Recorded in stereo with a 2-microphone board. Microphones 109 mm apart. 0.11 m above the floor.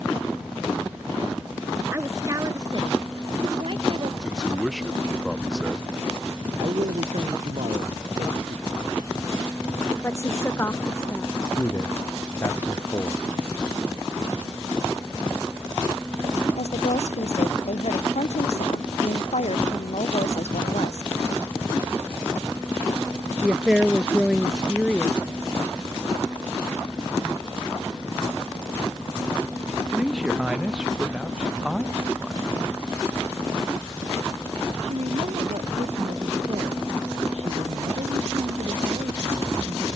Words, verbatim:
I would scour the city. Since you wish it, he probably said. I will return tomorrow. But she shook off the spell. Judah, chapter four. As the girls feasted, they heard a clanking sound and inquired in low voices what it was. The affair was growing serious. Please, Your Highness, you're without your eye.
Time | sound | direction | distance
1.9 | a woman speaking | 20° right (ahead or behind) | ?
4.2 | a man speaking | 5° right (ahead or behind) | ?
6.6 | a man speaking | 70° right (ahead or behind) | ?
10.0 | a woman speaking | 25° left (ahead or behind) | ?
11.5 | a man speaking | 25° left (ahead or behind) | ?
16.6 | a woman speaking | 75° left (ahead or behind) | ?
23.4 | a woman speaking | 5° right (ahead or behind) | ?
29.9 | a man speaking | 5° right (ahead or behind) | ?
34.8 | a woman speaking | 75° right (ahead or behind) | ?